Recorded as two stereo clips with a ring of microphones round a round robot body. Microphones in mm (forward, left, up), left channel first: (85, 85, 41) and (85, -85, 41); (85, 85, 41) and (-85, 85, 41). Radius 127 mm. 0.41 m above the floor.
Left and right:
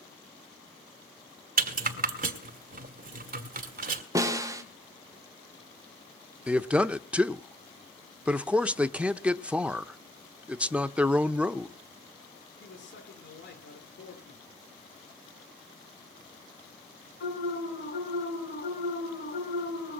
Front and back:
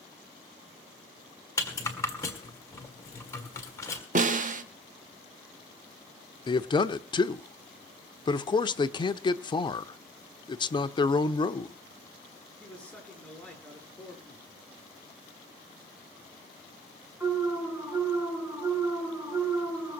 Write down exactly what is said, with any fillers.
They have done it, too. But of course they can't get far. It's not their own road. He was sucking the life out of poor people.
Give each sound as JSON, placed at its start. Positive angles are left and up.
{"t": 1.6, "sound": "a rattle", "azimuth_deg": -75, "distance_m": 2.0}
{"t": 4.2, "sound": "a snare drum", "azimuth_deg": -160, "distance_m": 1.4}
{"t": 6.5, "sound": "a man speaking", "azimuth_deg": -15, "distance_m": 0.9}
{"t": 12.6, "sound": "a man speaking", "azimuth_deg": 85, "distance_m": 6.5}
{"t": 17.2, "sound": "an alarm", "azimuth_deg": 100, "distance_m": 7.0}